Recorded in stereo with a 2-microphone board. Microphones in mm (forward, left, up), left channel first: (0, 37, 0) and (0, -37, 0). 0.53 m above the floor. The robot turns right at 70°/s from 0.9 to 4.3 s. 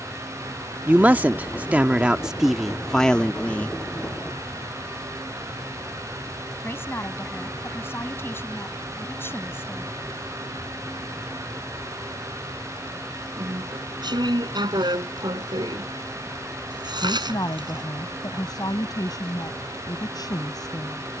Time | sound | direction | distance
0.9 | a man speaking | 15° right (ahead or behind) | ?
6.6 | a woman speaking | 30° left (ahead or behind) | ?
13.4 | chewing | 65° right (ahead or behind) | ?
17.0 | a woman speaking | 55° left (ahead or behind) | ?